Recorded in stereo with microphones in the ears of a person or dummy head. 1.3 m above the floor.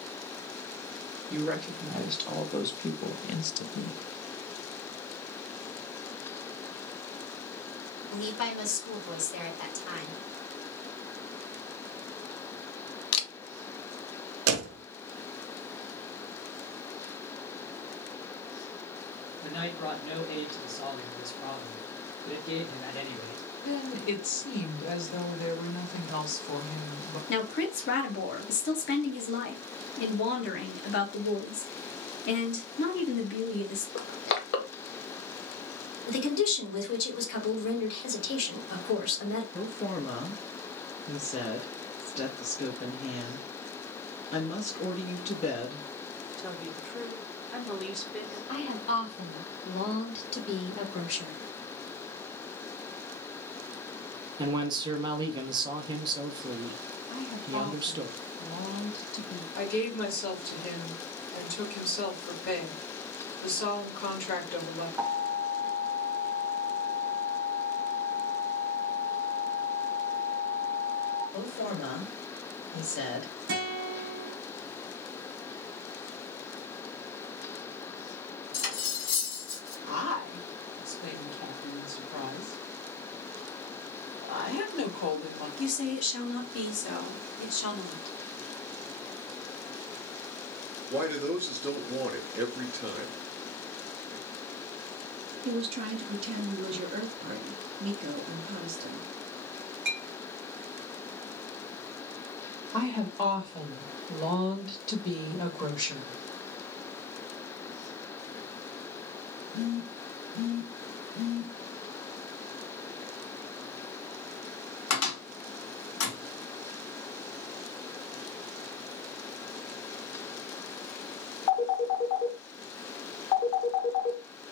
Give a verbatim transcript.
You recognized all those people instantly. Levi was schoolboys there at that time. The night brought no aid to the solving of this problem, but it gave him at any rate. Then it seemed as though there were nothing else for him but... Now Prince Ratibor was still spending his life in wandering about the woods, and not even the beauty of this... The condition with which it was coupled rendered hesitation, of course, a matter... Pro forma, he said, stethoscope in hand. I must order you to bed. Tell me the truth. I'm the least bit. I have often longed to be a grocer. And when Sir Maleagans saw him so free, I have he understood. Longed to be. I gave myself to him and took himself for pay. The solemn contract of a weapon. Pro forma, he said. I, exclaimed Catherine in surprise. I have no cold upon you. Say it shall not be so. It shall not. Why do those that don't want it every time? He was trying to pretend he was your Earth party, Miko and Protestant. I have often longed to be a grocer. Mm, mm, mm.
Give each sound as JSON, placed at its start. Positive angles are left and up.
{"t": 1.3, "sound": "a woman speaking", "side_deg": -5, "distance_m": 1.3}
{"t": 8.1, "sound": "a woman speaking", "side_deg": 70, "distance_m": 1.1}
{"t": 13.1, "sound": "a camera shutter", "side_deg": 65, "distance_m": 0.7}
{"t": 14.5, "sound": "a door slam", "side_deg": -85, "distance_m": 0.5}
{"t": 19.4, "sound": "a man speaking", "side_deg": 20, "distance_m": 0.9}
{"t": 23.6, "sound": "a woman speaking", "side_deg": 65, "distance_m": 1.2}
{"t": 27.3, "sound": "a woman speaking", "side_deg": 55, "distance_m": 0.8}
{"t": 34.0, "sound": "crushing", "side_deg": 65, "distance_m": 0.8}
{"t": 36.1, "sound": "a woman speaking", "side_deg": 80, "distance_m": 1.3}
{"t": 39.5, "sound": "a woman speaking", "side_deg": 40, "distance_m": 0.9}
{"t": 46.4, "sound": "a woman speaking", "side_deg": 5, "distance_m": 0.6}
{"t": 48.5, "sound": "a woman speaking", "side_deg": 35, "distance_m": 1.0}
{"t": 54.4, "sound": "a man speaking", "side_deg": -25, "distance_m": 0.5}
{"t": 57.1, "sound": "a woman speaking", "side_deg": 65, "distance_m": 1.4}
{"t": 59.5, "sound": "a woman speaking", "side_deg": 55, "distance_m": 1.4}
{"t": 65.0, "sound": "an alarm", "side_deg": -15, "distance_m": 1.4}
{"t": 71.3, "sound": "a woman speaking", "side_deg": 85, "distance_m": 1.8}
{"t": 73.5, "sound": "a guitar", "side_deg": -60, "distance_m": 1.0}
{"t": 78.5, "sound": "cutlery clinking", "side_deg": 75, "distance_m": 1.7}
{"t": 79.8, "sound": "a woman speaking", "side_deg": 85, "distance_m": 1.7}
{"t": 85.6, "sound": "a woman speaking", "side_deg": 85, "distance_m": 1.5}
{"t": 90.9, "sound": "a man speaking", "side_deg": -15, "distance_m": 0.9}
{"t": 95.5, "sound": "a woman speaking", "side_deg": -30, "distance_m": 0.6}
{"t": 99.8, "sound": "a clink", "side_deg": -60, "distance_m": 0.7}
{"t": 102.7, "sound": "a woman speaking", "side_deg": 20, "distance_m": 1.1}
{"t": 109.5, "sound": "a phone buzzing", "side_deg": 55, "distance_m": 1.2}
{"t": 114.9, "sound": "a cupboard door", "side_deg": 90, "distance_m": 1.4}
{"t": 121.5, "sound": "a phone ringing", "side_deg": 35, "distance_m": 0.8}